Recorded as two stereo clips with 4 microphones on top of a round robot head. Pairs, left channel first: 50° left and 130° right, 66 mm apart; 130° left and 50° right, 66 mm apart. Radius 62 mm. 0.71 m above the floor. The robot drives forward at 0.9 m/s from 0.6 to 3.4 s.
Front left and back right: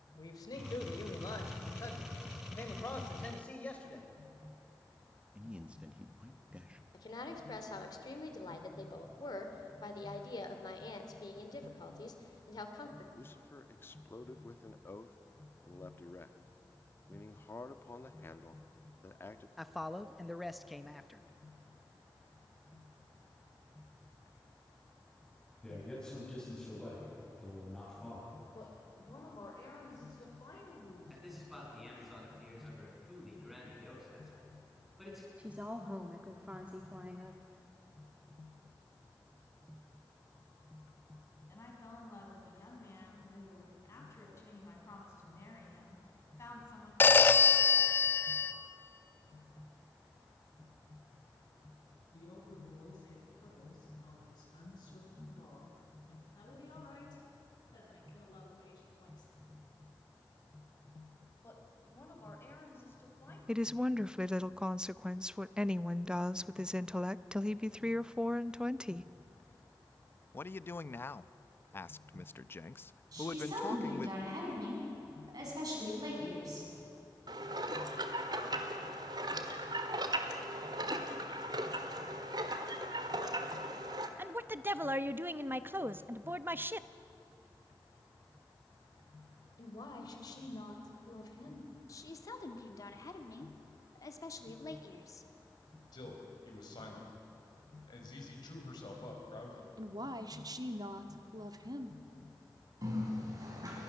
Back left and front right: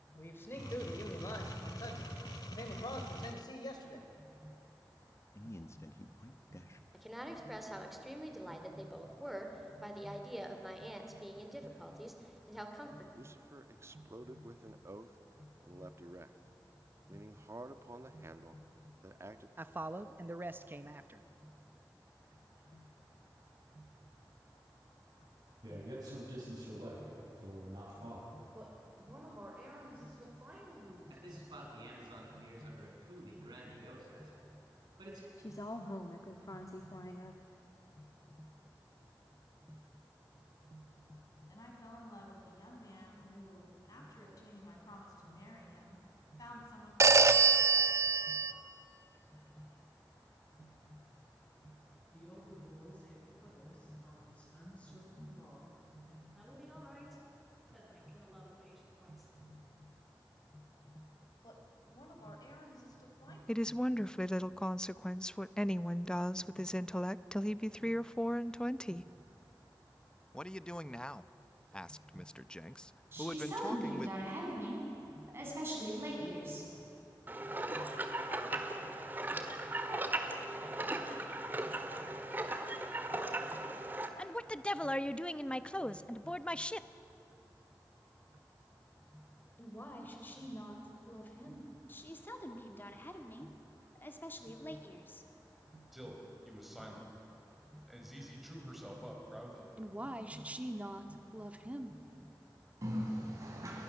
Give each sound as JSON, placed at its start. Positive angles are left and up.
{"t": 0.2, "sound": "a man speaking", "azimuth_deg": 75, "distance_m": 3.0}
{"t": 5.3, "sound": "a man speaking", "azimuth_deg": 160, "distance_m": 0.9}
{"t": 6.9, "sound": "a woman speaking", "azimuth_deg": 40, "distance_m": 2.5}
{"t": 13.2, "sound": "a man speaking", "azimuth_deg": -5, "distance_m": 1.1}
{"t": 19.6, "sound": "a man speaking", "azimuth_deg": -45, "distance_m": 0.8}
{"t": 25.6, "sound": "a man speaking", "azimuth_deg": -30, "distance_m": 6.0}
{"t": 28.5, "sound": "a woman speaking", "azimuth_deg": 15, "distance_m": 3.5}
{"t": 31.1, "sound": "a man speaking", "azimuth_deg": -45, "distance_m": 6.5}
{"t": 35.4, "sound": "a woman speaking", "azimuth_deg": 160, "distance_m": 1.4}
{"t": 41.5, "sound": "a woman speaking", "azimuth_deg": 100, "distance_m": 5.5}
{"t": 47.0, "sound": "a phone ringing", "azimuth_deg": -10, "distance_m": 0.8}
{"t": 52.1, "sound": "a woman speaking", "azimuth_deg": 60, "distance_m": 8.0}
{"t": 56.3, "sound": "a woman speaking", "azimuth_deg": 40, "distance_m": 7.0}
{"t": 61.4, "sound": "a woman speaking", "azimuth_deg": 105, "distance_m": 4.5}
{"t": 63.5, "sound": "a woman speaking", "azimuth_deg": 180, "distance_m": 0.5}
{"t": 70.3, "sound": "a man speaking", "azimuth_deg": 65, "distance_m": 0.6}
{"t": 73.1, "sound": "a woman speaking", "azimuth_deg": -100, "distance_m": 7.5}
{"t": 77.3, "sound": "dishes clattering", "azimuth_deg": -110, "distance_m": 1.5}
{"t": 84.2, "sound": "a woman speaking", "azimuth_deg": -165, "distance_m": 0.8}
{"t": 89.6, "sound": "a woman speaking", "azimuth_deg": 70, "distance_m": 3.0}
{"t": 91.9, "sound": "a woman speaking", "azimuth_deg": 75, "distance_m": 2.0}
{"t": 95.9, "sound": "a man speaking", "azimuth_deg": 40, "distance_m": 5.0}
{"t": 99.8, "sound": "a woman speaking", "azimuth_deg": -120, "distance_m": 1.5}
{"t": 102.8, "sound": "a bird", "azimuth_deg": -90, "distance_m": 4.0}